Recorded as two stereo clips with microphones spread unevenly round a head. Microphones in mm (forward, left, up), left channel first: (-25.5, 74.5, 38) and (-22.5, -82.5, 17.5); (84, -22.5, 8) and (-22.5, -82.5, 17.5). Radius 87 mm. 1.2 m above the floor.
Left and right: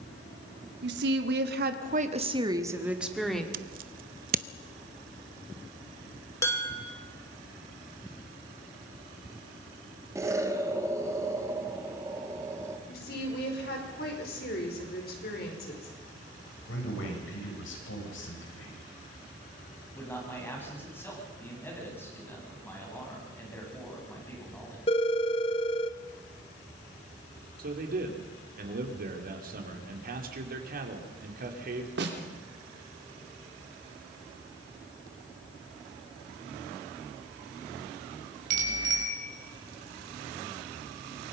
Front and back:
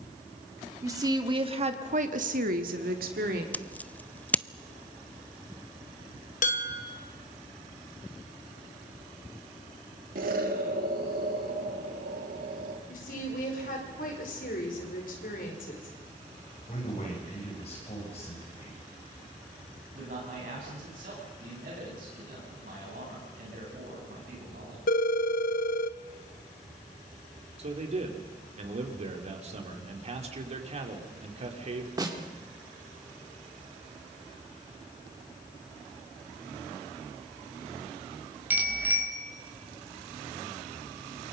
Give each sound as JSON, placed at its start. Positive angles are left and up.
{"t": 0.8, "sound": "a woman speaking", "azimuth_deg": -85, "distance_m": 2.5}
{"t": 3.5, "sound": "scissors", "azimuth_deg": -50, "distance_m": 0.5}
{"t": 6.4, "sound": "dishes clattering", "azimuth_deg": 20, "distance_m": 2.5}
{"t": 10.2, "sound": "an explosion", "azimuth_deg": -160, "distance_m": 2.5}
{"t": 12.9, "sound": "a woman speaking", "azimuth_deg": 55, "distance_m": 5.0}
{"t": 16.7, "sound": "a man speaking", "azimuth_deg": 85, "distance_m": 7.5}
{"t": 19.9, "sound": "a man speaking", "azimuth_deg": 170, "distance_m": 9.5}
{"t": 24.9, "sound": "a phone ringing", "azimuth_deg": 35, "distance_m": 0.7}
{"t": 27.6, "sound": "a man speaking", "azimuth_deg": -115, "distance_m": 3.5}
{"t": 32.0, "sound": "a snare drum", "azimuth_deg": -90, "distance_m": 3.0}
{"t": 38.5, "sound": "a bicycle bell", "azimuth_deg": -75, "distance_m": 4.5}